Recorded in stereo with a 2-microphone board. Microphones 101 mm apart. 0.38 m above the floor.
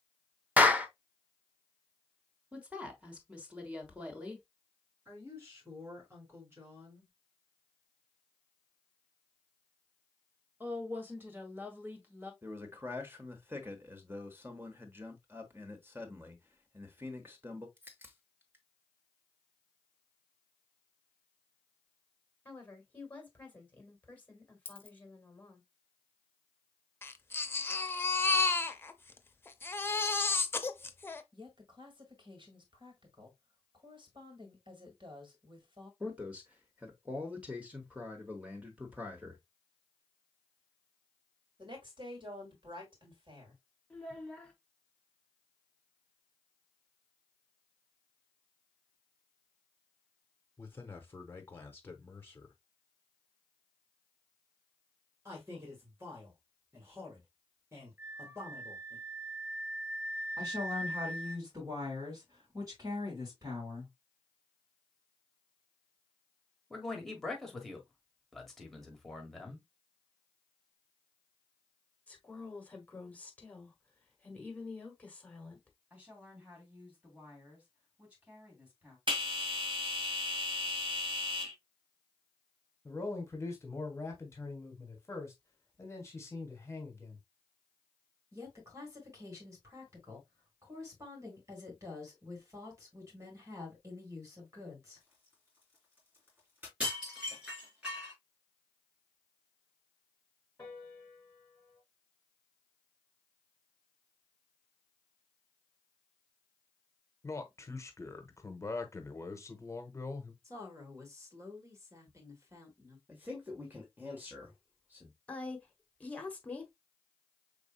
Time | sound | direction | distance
0.6 | a clap | 15° right (ahead or behind) | 0.7 m
2.5 | a woman speaking | 10° right (ahead or behind) | 1.1 m
5.0 | a woman speaking | 20° right (ahead or behind) | 3.5 m
10.6 | a woman speaking | 20° right (ahead or behind) | 1.6 m
12.4 | a man speaking | 20° right (ahead or behind) | 1.0 m
17.8 | a crack | 20° right (ahead or behind) | 0.9 m
22.4 | a woman speaking | 15° left (ahead or behind) | 1.8 m
24.6 | a dropped coin | 20° left (ahead or behind) | 0.7 m
27.0 | a baby crying | 20° left (ahead or behind) | 0.5 m
31.3 | a woman speaking | 50° right (ahead or behind) | 1.7 m
36.0 | a man speaking | 15° right (ahead or behind) | 1.0 m
41.6 | a woman speaking | 55° right (ahead or behind) | 2.5 m
43.9 | a child speaking | 15° left (ahead or behind) | 0.9 m
50.6 | a man speaking | 25° left (ahead or behind) | 0.8 m
55.2 | a man speaking | 25° right (ahead or behind) | 1.8 m
58.0 | a flute | 30° right (ahead or behind) | 1.0 m
60.4 | a woman speaking | 30° right (ahead or behind) | 3 m
66.7 | a man speaking | centre (ahead or behind) | 1.5 m
72.1 | a woman speaking | 15° left (ahead or behind) | 1.5 m
75.9 | a woman speaking | 15° right (ahead or behind) | 3 m
79.1 | a bell | 55° right (ahead or behind) | 2.5 m
82.8 | a man speaking | 25° left (ahead or behind) | 1.4 m
88.3 | a woman speaking | 30° right (ahead or behind) | 3.5 m
95.0 | frying | 20° right (ahead or behind) | 4.5 m
96.8 | dishes clattering | 10° right (ahead or behind) | 3.5 m
100.6 | a piano | 15° left (ahead or behind) | 2.5 m
107.2 | a man speaking | 30° left (ahead or behind) | 0.9 m
110.4 | a woman speaking | 30° right (ahead or behind) | 1.6 m
113.1 | a man speaking | 20° right (ahead or behind) | 1.4 m
115.3 | a woman speaking | 15° left (ahead or behind) | 1.2 m